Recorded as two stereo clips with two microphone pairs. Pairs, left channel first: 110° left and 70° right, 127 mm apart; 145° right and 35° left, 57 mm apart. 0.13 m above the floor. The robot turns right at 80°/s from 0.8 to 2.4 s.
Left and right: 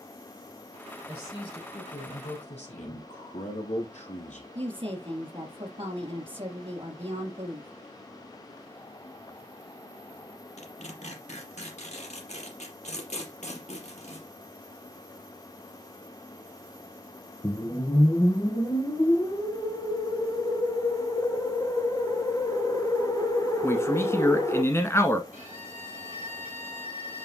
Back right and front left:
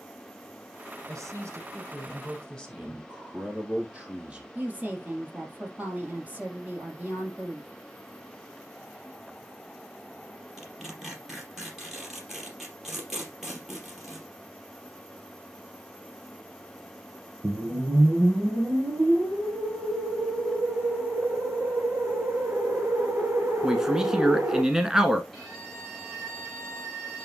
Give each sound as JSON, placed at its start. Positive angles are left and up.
{"t": 1.1, "sound": "a woman speaking", "azimuth_deg": 30, "distance_m": 5.5}
{"t": 2.8, "sound": "a man speaking", "azimuth_deg": 105, "distance_m": 3.5}
{"t": 4.5, "sound": "a woman speaking", "azimuth_deg": -25, "distance_m": 4.0}
{"t": 10.6, "sound": "tearing paper", "azimuth_deg": 120, "distance_m": 4.0}
{"t": 17.4, "sound": "a whoosh", "azimuth_deg": 55, "distance_m": 1.7}
{"t": 23.6, "sound": "a man speaking", "azimuth_deg": 100, "distance_m": 1.1}
{"t": 25.3, "sound": "a violin", "azimuth_deg": -50, "distance_m": 5.0}